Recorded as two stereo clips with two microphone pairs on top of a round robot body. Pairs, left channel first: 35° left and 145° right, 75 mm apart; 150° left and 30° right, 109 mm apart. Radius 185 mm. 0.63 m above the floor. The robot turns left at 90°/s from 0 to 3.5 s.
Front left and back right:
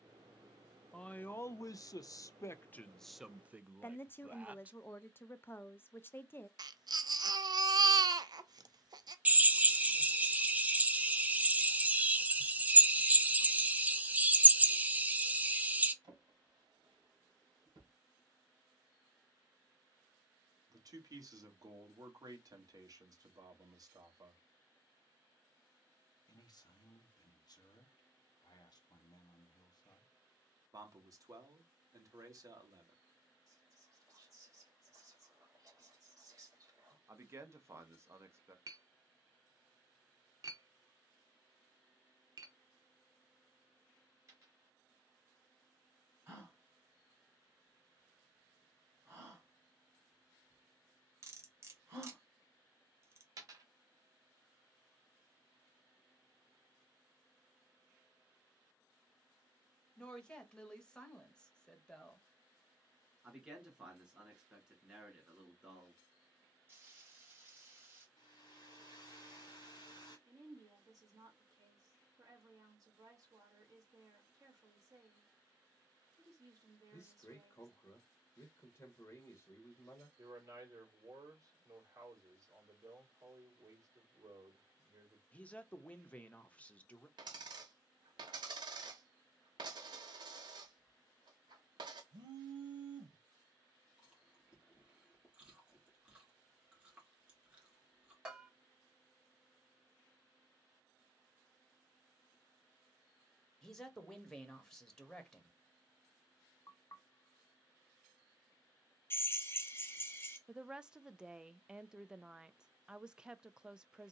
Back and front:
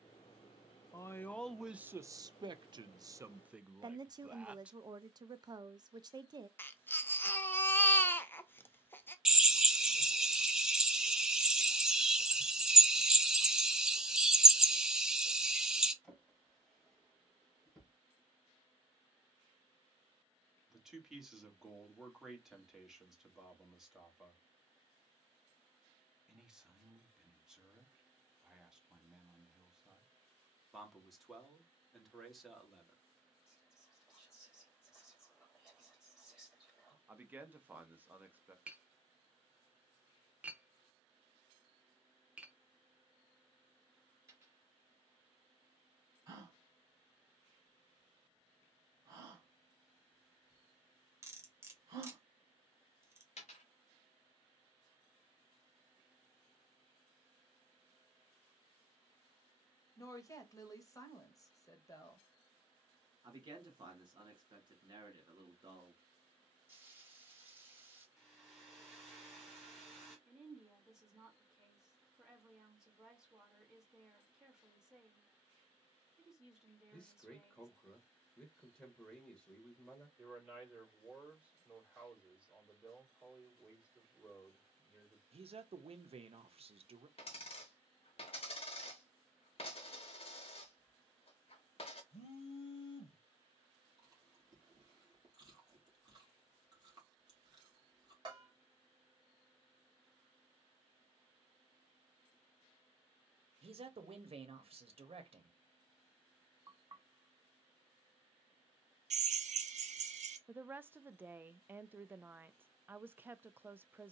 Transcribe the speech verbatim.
I always suspected something like that. Then the two that. invalids were ordered to repose, which they did. The two pieces of gold were great temptations to Baba Mustapha. Any son in Zurich? I asked my men on the hillside. Vampa was twelve and Teresa eleven. I began to find this unexpected. Nor yet Lily's silence, said Belle. I began to find this unexpected narrative a little dull. In India, this is not the case, for every ounce of rice water is there carefully saved. It is used in various ways. This great conqueror lived contemporaneously with Mana. There were neither wharves nor houses on the melancholy waste of road near the... He's at the wind vane offices direct... He's at the wind vane offices directing. For the rest of the day and through the night, I was kept a close prisoner.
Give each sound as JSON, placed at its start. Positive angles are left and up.
{"t": 0.9, "sound": "a man speaking", "azimuth_deg": 125, "distance_m": 0.6}
{"t": 3.8, "sound": "a woman speaking", "azimuth_deg": -25, "distance_m": 0.6}
{"t": 6.6, "sound": "a baby crying", "azimuth_deg": -140, "distance_m": 0.7}
{"t": 9.2, "sound": "a drill", "azimuth_deg": -115, "distance_m": 0.8}
{"t": 16.0, "sound": "a drawer", "azimuth_deg": -120, "distance_m": 2.0}
{"t": 20.7, "sound": "a man speaking", "azimuth_deg": -115, "distance_m": 1.5}
{"t": 26.3, "sound": "a man speaking", "azimuth_deg": 60, "distance_m": 1.2}
{"t": 30.7, "sound": "a man speaking", "azimuth_deg": -120, "distance_m": 1.6}
{"t": 33.5, "sound": "whispering", "azimuth_deg": -115, "distance_m": 3.0}
{"t": 37.1, "sound": "a man speaking", "azimuth_deg": -105, "distance_m": 1.0}
{"t": 38.7, "sound": "tapping", "azimuth_deg": -105, "distance_m": 0.7}
{"t": 44.3, "sound": "a dropped coin", "azimuth_deg": -95, "distance_m": 2.5}
{"t": 46.3, "sound": "a gasp", "azimuth_deg": -85, "distance_m": 1.8}
{"t": 51.2, "sound": "cutlery clinking", "azimuth_deg": -95, "distance_m": 1.1}
{"t": 53.4, "sound": "a dropped coin", "azimuth_deg": 165, "distance_m": 0.9}
{"t": 60.0, "sound": "a woman speaking", "azimuth_deg": 120, "distance_m": 1.4}
{"t": 63.2, "sound": "a man speaking", "azimuth_deg": -75, "distance_m": 2.0}
{"t": 66.7, "sound": "frying", "azimuth_deg": -95, "distance_m": 2.0}
{"t": 68.2, "sound": "a hair dryer", "azimuth_deg": 60, "distance_m": 0.8}
{"t": 70.3, "sound": "a woman speaking", "azimuth_deg": -115, "distance_m": 2.5}
{"t": 76.9, "sound": "a man speaking", "azimuth_deg": 75, "distance_m": 1.3}
{"t": 80.2, "sound": "a man speaking", "azimuth_deg": -105, "distance_m": 2.5}
{"t": 85.3, "sound": "a man speaking", "azimuth_deg": -45, "distance_m": 0.9}
{"t": 87.2, "sound": "a dropped coin", "azimuth_deg": -175, "distance_m": 0.8}
{"t": 92.1, "sound": "a phone buzzing", "azimuth_deg": -170, "distance_m": 0.7}
{"t": 94.0, "sound": "chewing", "azimuth_deg": -80, "distance_m": 2.5}
{"t": 98.2, "sound": "a bell", "azimuth_deg": -75, "distance_m": 1.8}
{"t": 103.6, "sound": "a man speaking", "azimuth_deg": -55, "distance_m": 1.2}
{"t": 106.7, "sound": "knocking", "azimuth_deg": 0, "distance_m": 1.2}
{"t": 109.1, "sound": "a drill", "azimuth_deg": -30, "distance_m": 0.6}
{"t": 110.5, "sound": "a woman speaking", "azimuth_deg": -95, "distance_m": 0.5}